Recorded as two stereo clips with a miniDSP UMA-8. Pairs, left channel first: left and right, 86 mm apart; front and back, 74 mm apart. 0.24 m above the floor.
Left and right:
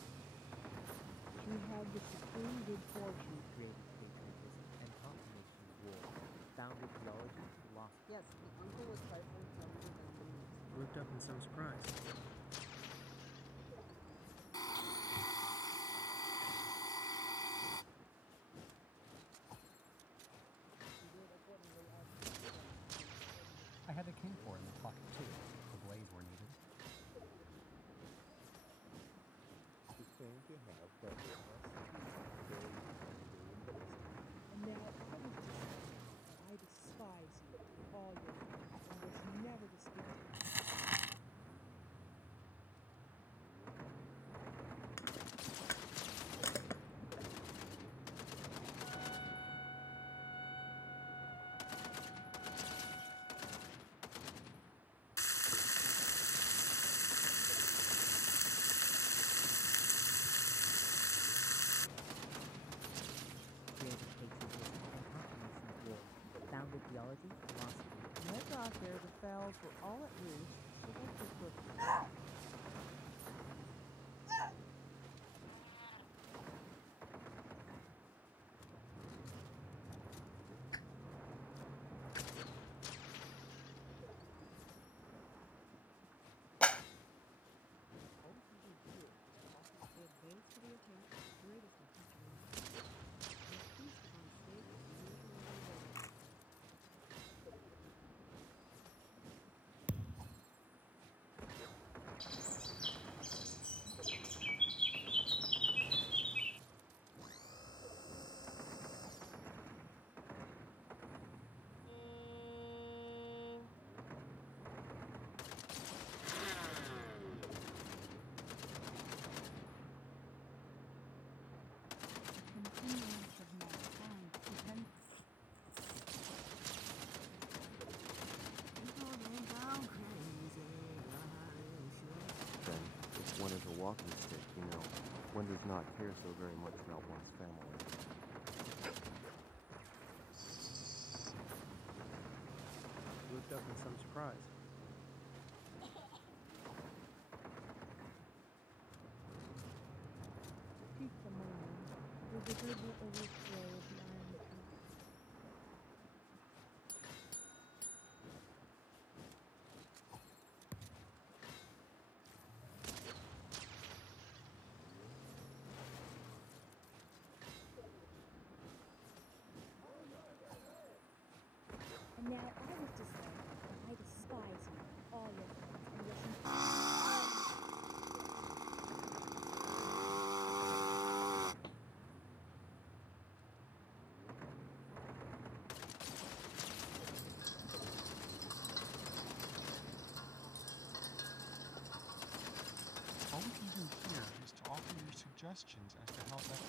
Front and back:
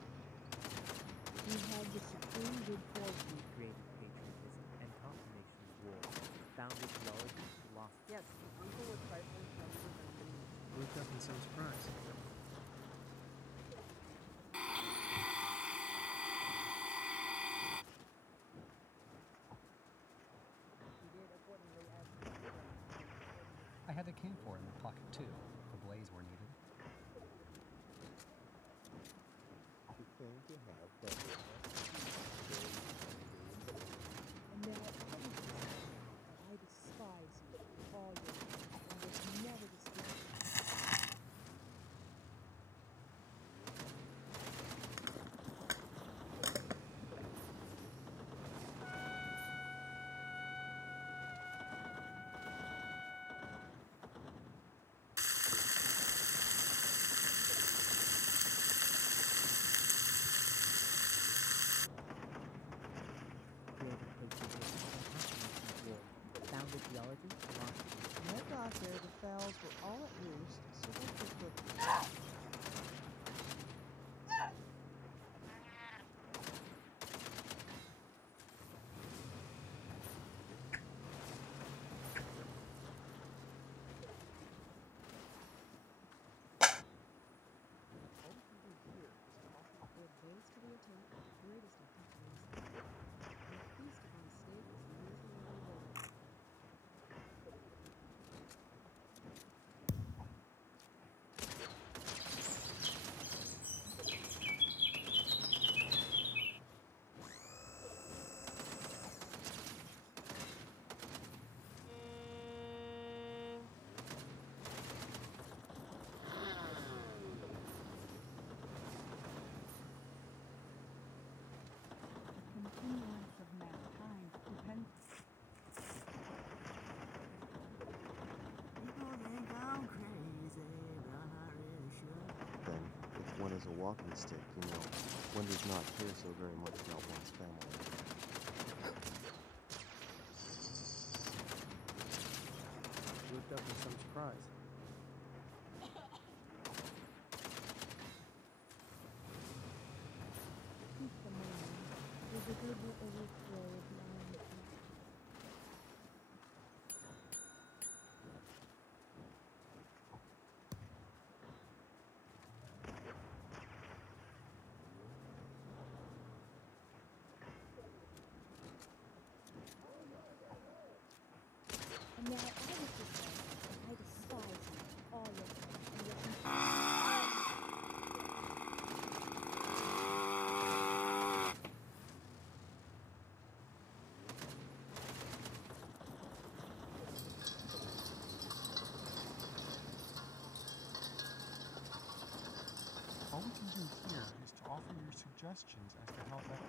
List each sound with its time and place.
1.4 s a woman speaking: 15° left
3.5 s a man speaking: 135° left
8.1 s a woman speaking: 115° left
10.7 s a man speaking: 25° left
14.5 s a blender: 110° left
21.0 s a man speaking: 100° left
23.9 s a man speaking: 105° left
30.0 s a man speaking: 35° right
34.5 s a woman speaking: 140° left
40.3 s crumpling: 35° right
45.0 s crushing: 140° left
48.8 s a trumpet: 85° left
55.2 s frying: 140° left
63.8 s a man speaking: 145° left
68.2 s a woman speaking: 155° left
71.8 s a shout: 120° right
75.5 s a cat meowing: 85° left
80.7 s a whoosh: 50° left
86.6 s a clap: 125° left
88.2 s a man speaking: 75° left
90.0 s a woman speaking: 20° left
96.0 s a camera shutter: 140° left
99.9 s a thud: 15° right
102.2 s a bird: 155° left
107.2 s a blender: 50° left
111.9 s a violin: 105° left
116.2 s a blender: 175° right
122.4 s a woman speaking: 60° right
125.0 s tearing paper: 95° left
128.8 s singing: 45° right
132.7 s a man speaking: 160° left
138.8 s breathing: 15° right
140.3 s a rattle: 75° right
143.2 s a man speaking: 165° left
145.8 s a cough: 95° left
150.9 s a woman speaking: 5° left
156.9 s a buzzer: 115° left
160.7 s a thud: 155° left
169.8 s a shout: straight behind
172.2 s a woman speaking: 35° right
176.4 s a drill: 65° right
181.6 s a cupboard door: 55° left
187.2 s a chime: 140° left
193.3 s a man speaking: straight ahead